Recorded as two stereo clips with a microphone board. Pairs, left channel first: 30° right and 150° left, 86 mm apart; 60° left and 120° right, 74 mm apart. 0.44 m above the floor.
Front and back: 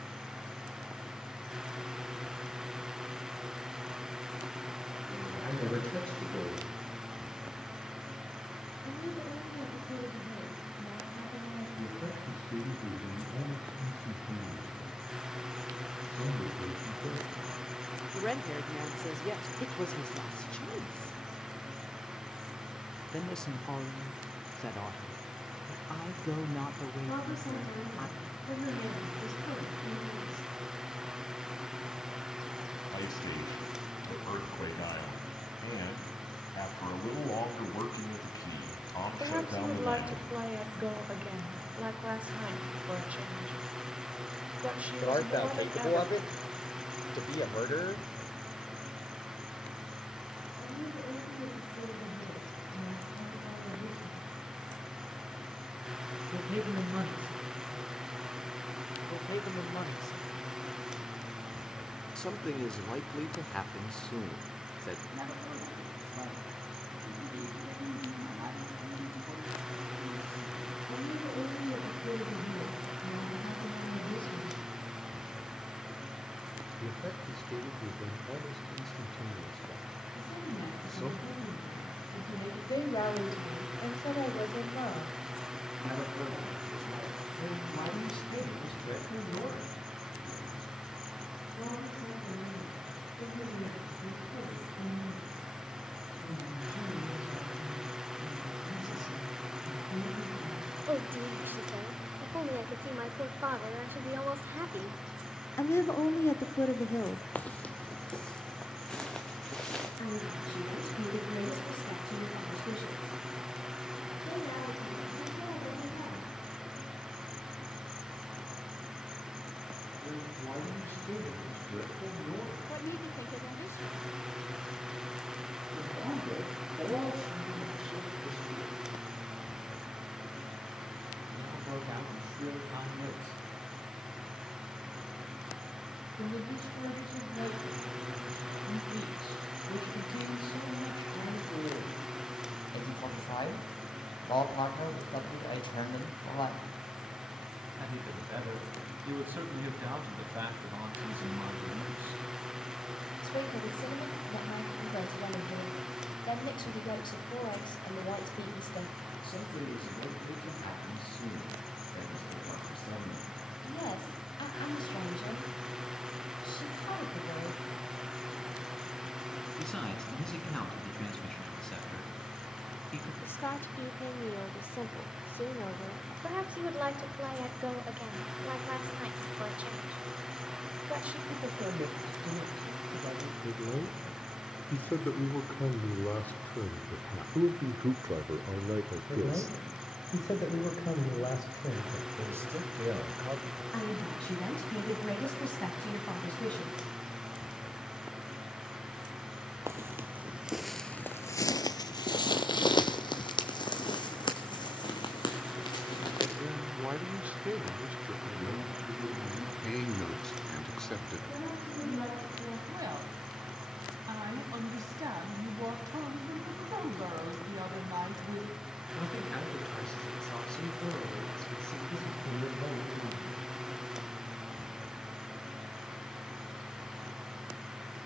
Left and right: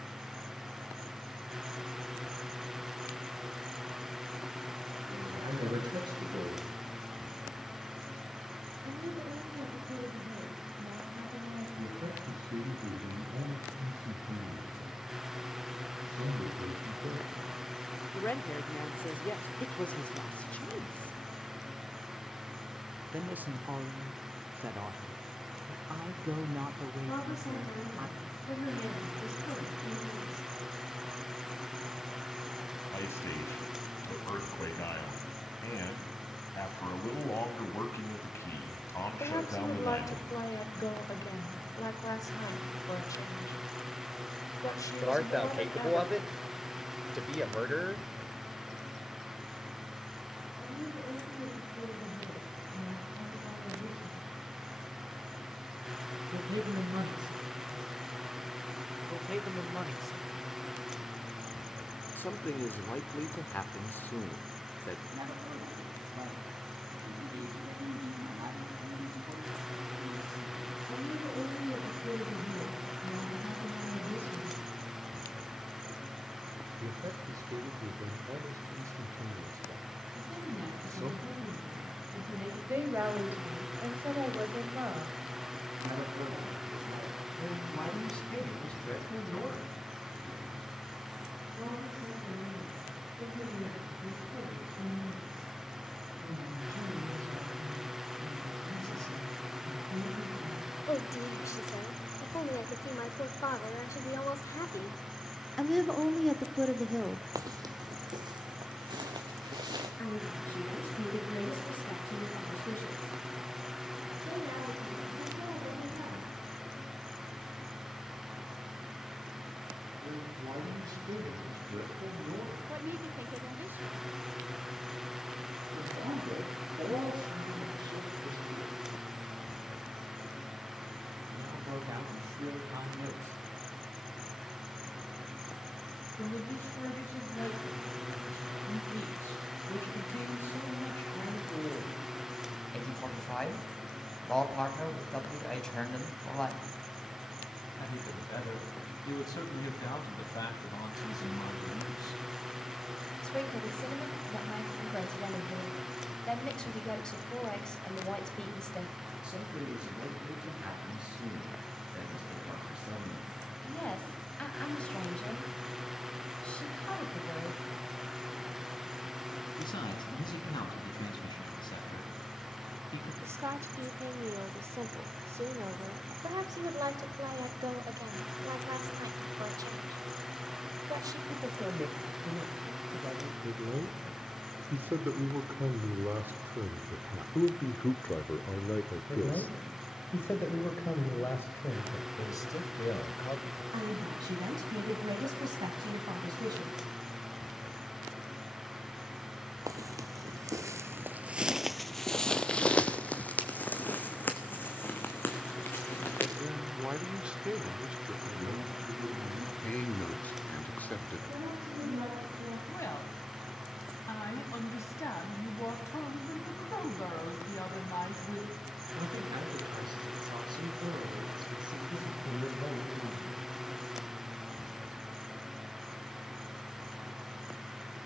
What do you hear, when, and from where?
5.1 s a man speaking: 105° right, 9.5 m
8.8 s a woman speaking: 85° right, 6 m
11.8 s a man speaking: 90° right, 5 m
18.1 s a woman speaking: 55° left, 0.7 m
19.6 s a woman speaking: 30° left, 1.1 m
23.1 s a man speaking: 105° right, 0.9 m
27.1 s a woman speaking: 15° left, 5.5 m
32.9 s a man speaking: 10° left, 2.5 m
39.2 s a woman speaking: 80° left, 2 m
45.0 s a man speaking: 35° right, 1.2 m
50.6 s a woman speaking: straight ahead, 9.5 m
56.3 s a man speaking: 140° right, 4.5 m
59.1 s a man speaking: 30° right, 1.1 m
62.1 s a man speaking: 45° left, 1.0 m
65.1 s a man speaking: 150° right, 4.5 m
70.9 s a woman speaking: 5° right, 6.5 m
76.8 s a man speaking: 115° right, 1.5 m
80.2 s a woman speaking: 35° right, 4.5 m
82.7 s a woman speaking: 60° right, 3 m
85.8 s a man speaking: 115° right, 6 m
87.4 s a man speaking: 15° right, 5 m
91.6 s a woman speaking: 35° right, 9 m
96.2 s a woman speaking: 75° right, 9 m
100.9 s a woman speaking: 90° left, 1.2 m
105.6 s a woman speaking: 30° right, 0.9 m
107.3 s footsteps: 95° right, 0.8 m; by 109.9 s 115° right, 3.5 m
110.0 s a woman speaking: 5° right, 7.5 m
114.2 s a woman speaking: 70° right, 6.5 m
120.0 s a man speaking: 95° right, 8 m
122.7 s a woman speaking: 70° right, 1.5 m
125.7 s a man speaking: 120° right, 7.5 m
131.3 s a man speaking: 150° right, 3 m
136.2 s a man speaking: straight ahead, 6.5 m
142.7 s a man speaking: 20° right, 2.5 m
147.8 s a man speaking: 85° left, 3.5 m
153.2 s a woman speaking: 20° right, 2.5 m
159.2 s a man speaking: 40° right, 6.5 m
163.6 s a woman speaking: 15° right, 2.5 m
169.6 s a man speaking: 50° left, 4 m
173.2 s a woman speaking: 85° right, 1.1 m
176.2 s a woman speaking: 135° right, 1.8 m
181.3 s a woman speaking: 160° left, 1.9 m
183.4 s a man speaking: 85° right, 1.4 m
187.3 s a man speaking: 120° left, 1.0 m
189.1 s a man speaking: 5° left, 2.5 m
192.2 s a man speaking: 90° left, 2.5 m
193.7 s a woman speaking: 105° right, 2.5 m
199.7 s footsteps: 155° right, 0.8 m; by 206.3 s straight ahead, 3 m
206.4 s a man speaking: 175° right, 0.8 m
208.2 s a man speaking: 100° right, 5.5 m
209.6 s a man speaking: 45° left, 0.8 m
211.3 s a woman speaking: 100° right, 8.5 m
212.7 s a woman speaking: 105° left, 4 m
218.9 s a man speaking: 110° right, 4.5 m
221.9 s a man speaking: 5° left, 8 m